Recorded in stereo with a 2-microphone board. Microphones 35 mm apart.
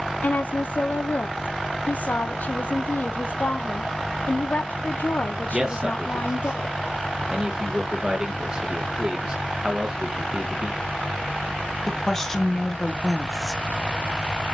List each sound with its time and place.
0.2 s a woman speaking: 60° left (ahead or behind), 1.1 m
5.5 s a man speaking: 25° right (ahead or behind), 1.7 m
11.9 s a woman speaking: 10° left (ahead or behind), 1.0 m